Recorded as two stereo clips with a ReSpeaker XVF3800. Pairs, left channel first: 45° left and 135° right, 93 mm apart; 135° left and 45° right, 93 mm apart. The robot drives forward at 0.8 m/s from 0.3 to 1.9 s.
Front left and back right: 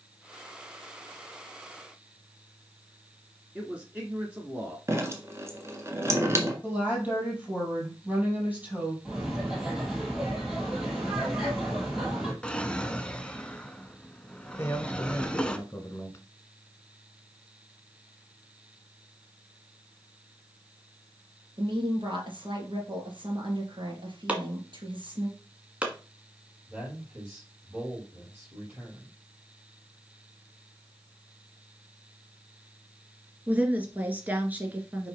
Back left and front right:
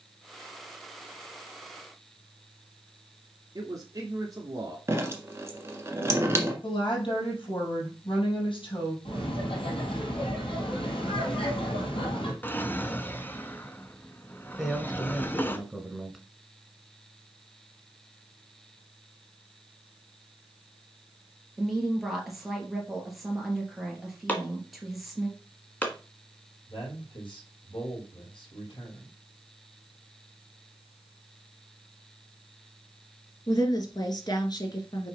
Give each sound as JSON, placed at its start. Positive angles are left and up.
{"t": 3.5, "sound": "a man speaking", "azimuth_deg": -65, "distance_m": 1.3}
{"t": 4.9, "sound": "dripping", "azimuth_deg": -90, "distance_m": 1.5}
{"t": 6.6, "sound": "a woman speaking", "azimuth_deg": 150, "distance_m": 4.0}
{"t": 9.1, "sound": "laughter", "azimuth_deg": 140, "distance_m": 3.5}
{"t": 12.4, "sound": "a drawer", "azimuth_deg": 105, "distance_m": 0.7}
{"t": 14.6, "sound": "a man speaking", "azimuth_deg": 40, "distance_m": 1.3}
{"t": 21.6, "sound": "a woman speaking", "azimuth_deg": -135, "distance_m": 3.0}
{"t": 24.3, "sound": "chopping", "azimuth_deg": 175, "distance_m": 1.7}
{"t": 26.7, "sound": "a man speaking", "azimuth_deg": 145, "distance_m": 4.0}
{"t": 33.5, "sound": "a woman speaking", "azimuth_deg": 160, "distance_m": 1.9}